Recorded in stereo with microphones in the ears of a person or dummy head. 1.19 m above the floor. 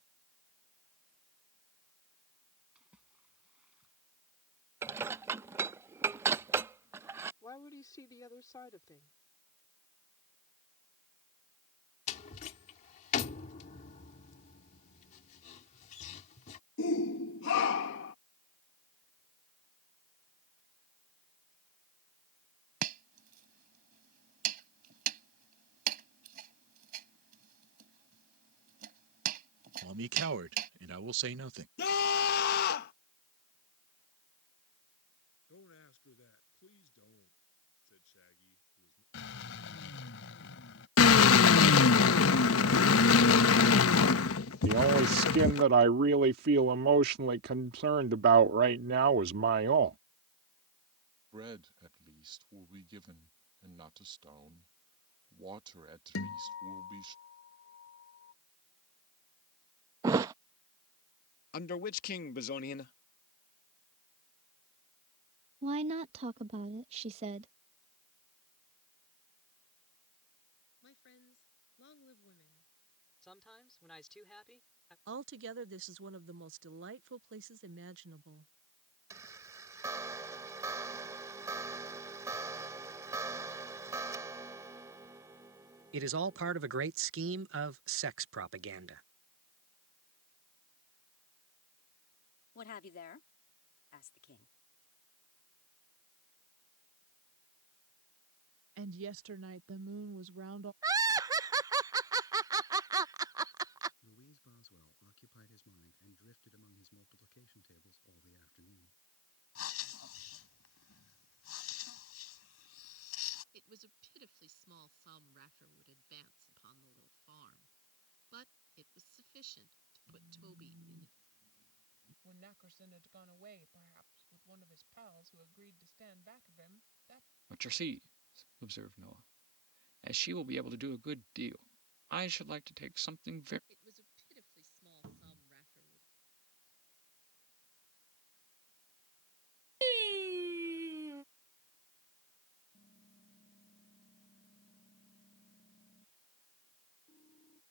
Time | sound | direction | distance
2.8 | a splash | 10° right (ahead or behind) | ?
4.8 | dishes clattering | 20° right (ahead or behind) | ?
7.4 | a woman speaking | 20° left (ahead or behind) | ?
12.1 | a door slam | 45° left (ahead or behind) | ?
16.8 | a shout | 70° left (ahead or behind) | ?
22.8 | chopping | 55° right (ahead or behind) | ?
29.8 | a man speaking | 70° right (ahead or behind) | ?
31.8 | a scream | 60° left (ahead or behind) | ?
35.5 | a man speaking | 75° left (ahead or behind) | ?
39.1 | a drill | 70° left (ahead or behind) | ?
41.0 | a drill | 80° left | ?
44.6 | a man speaking | 60° right (ahead or behind) | ?
51.3 | a man speaking | 25° right (ahead or behind) | ?
56.1 | a guitar | 80° left | ?
60.0 | a thud | 20° right (ahead or behind) | ?
61.5 | a man speaking | 50° left (ahead or behind) | ?
65.6 | a woman speaking | 35° right (ahead or behind) | ?
70.8 | a woman speaking | 65° left (ahead or behind) | ?
73.2 | a man speaking | 5° left (ahead or behind) | ?
75.1 | a woman speaking | 60° right (ahead or behind) | ?
79.1 | a chime | 20° right (ahead or behind) | ?
85.9 | a man speaking | 70° right (ahead or behind) | ?
92.5 | a woman speaking | 55° left (ahead or behind) | ?
98.8 | a woman speaking | 70° right (ahead or behind) | ?
100.8 | laughter | 20° right (ahead or behind) | ?
104.0 | a man speaking | 70° left (ahead or behind) | ?
109.5 | breathing | 85° left | ?
113.5 | a woman speaking | 55° right (ahead or behind) | ?
120.1 | a phone buzzing | 85° right | ?
122.2 | a woman speaking | 55° right (ahead or behind) | ?
127.5 | a man speaking | 60° right (ahead or behind) | ?
133.7 | a woman speaking | 65° right (ahead or behind) | ?
135.0 | a cupboard door | 70° right (ahead or behind) | ?
139.8 | singing | 15° right (ahead or behind) | ?
142.7 | typing on a keyboard | 40° left (ahead or behind) | ?